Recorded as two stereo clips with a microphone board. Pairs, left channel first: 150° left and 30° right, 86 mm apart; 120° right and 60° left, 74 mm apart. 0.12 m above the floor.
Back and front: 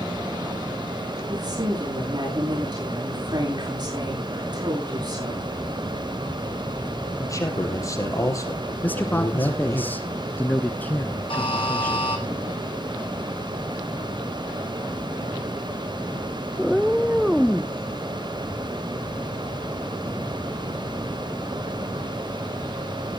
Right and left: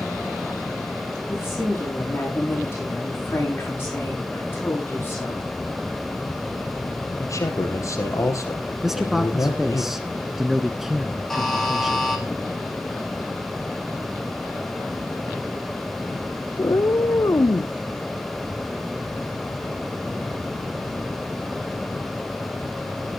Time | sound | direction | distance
1.3 | a woman speaking | 60° right | 9.5 m
7.2 | a man speaking | 160° right | 3.5 m
8.8 | a man speaking | 140° left | 1.1 m
11.3 | a buzzer | 155° left | 2 m
16.6 | a cat meowing | 115° right | 0.6 m